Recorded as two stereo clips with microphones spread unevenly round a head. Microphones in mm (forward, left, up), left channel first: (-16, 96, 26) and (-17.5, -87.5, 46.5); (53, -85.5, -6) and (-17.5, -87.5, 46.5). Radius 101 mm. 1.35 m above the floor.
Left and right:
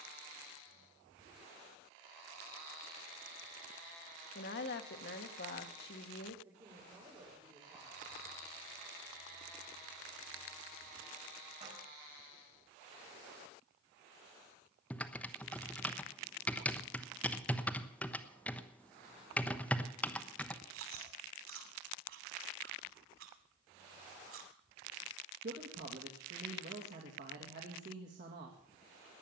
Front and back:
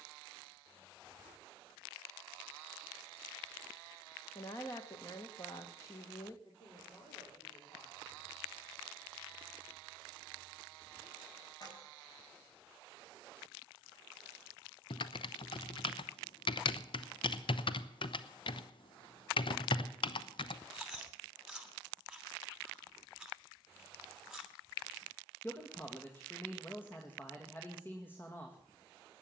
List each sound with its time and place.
4.3 s a woman speaking: 55° left, 1.4 m
6.5 s a woman speaking: 25° right, 4.5 m
11.6 s keys jangling: 35° right, 6.5 m
14.9 s typing on a keyboard: 5° left, 0.7 m
20.7 s chewing: 105° right, 2.5 m
25.4 s a man speaking: 50° right, 2.5 m